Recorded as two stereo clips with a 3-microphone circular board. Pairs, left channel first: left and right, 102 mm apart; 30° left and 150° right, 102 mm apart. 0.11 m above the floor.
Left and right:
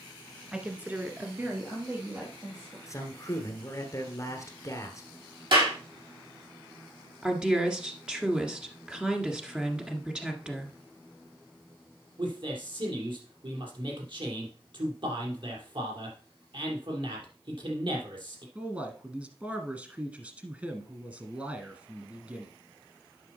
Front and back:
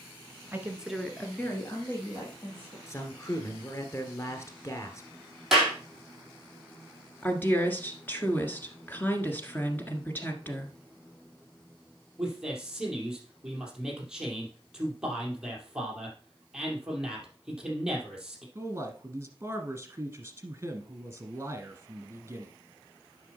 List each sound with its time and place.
0.5 s a woman speaking: 155° right, 1.1 m; by 2.8 s 25° right, 3 m
2.9 s a man speaking: 65° left, 1.5 m
5.5 s a clap: 65° right, 3.5 m
7.2 s a woman speaking: 20° right, 1.5 m
12.2 s a man speaking: 70° right, 3.5 m
18.6 s a man speaking: 140° right, 1.5 m